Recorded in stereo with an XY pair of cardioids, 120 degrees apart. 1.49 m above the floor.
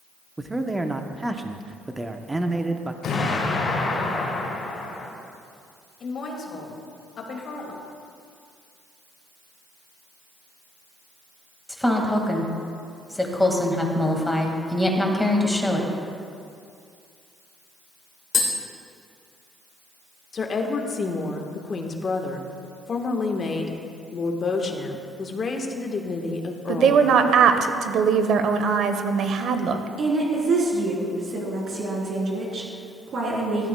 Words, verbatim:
With her they are not passionate, but they are animated by... In Moinsville, up in Harlem. It's fine talking, said Coulson, half mollified, and yet not caring to show it. Sir Edward Seymour, the Queen's brother, formerly made Lord Beauchamp, was raised to the dignity of Earl. But they were not apt to believe their own eyes when they had looked. "In is this you?" said Alexey Alexandrovich, quietly making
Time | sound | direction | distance
0.4 | a man speaking | 15° right | 0.7 m
3.0 | an explosion | 50° left | 2.5 m
6.0 | a woman speaking | 50° left | 2 m
11.7 | a woman speaking | 5° left | 1.8 m
18.3 | tapping | 30° left | 3 m
20.3 | a woman speaking | 35° left | 1.2 m
26.7 | a woman speaking | 65° right | 0.9 m
30.0 | a woman speaking | 45° right | 3.5 m